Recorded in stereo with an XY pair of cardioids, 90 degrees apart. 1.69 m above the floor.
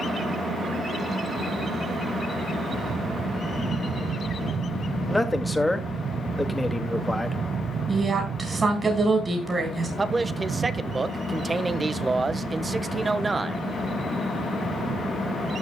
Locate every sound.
5.1 s a man speaking: 10° left, 2.5 m
7.9 s a woman speaking: 30° right, 8 m
10.0 s a man speaking: 30° right, 1.5 m